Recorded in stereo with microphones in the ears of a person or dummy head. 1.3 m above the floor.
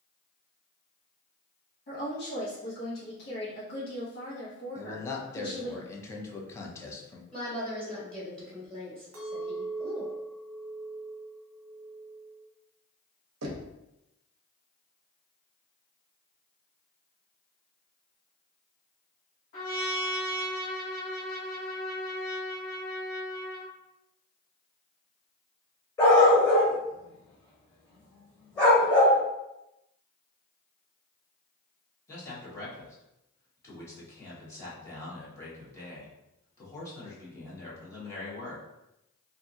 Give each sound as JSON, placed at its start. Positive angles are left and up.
{"t": 1.9, "sound": "a woman speaking", "side_deg": 65, "distance_m": 1.2}
{"t": 4.8, "sound": "a man speaking", "side_deg": 15, "distance_m": 0.7}
{"t": 7.3, "sound": "a woman speaking", "side_deg": 5, "distance_m": 1.8}
{"t": 9.1, "sound": "a clink", "side_deg": -40, "distance_m": 1.0}
{"t": 13.4, "sound": "knocking", "side_deg": -75, "distance_m": 0.6}
{"t": 19.5, "sound": "a trumpet", "side_deg": 50, "distance_m": 1.4}
{"t": 26.0, "sound": "a dog barking", "side_deg": 10, "distance_m": 1.1}
{"t": 32.1, "sound": "a man speaking", "side_deg": 15, "distance_m": 1.4}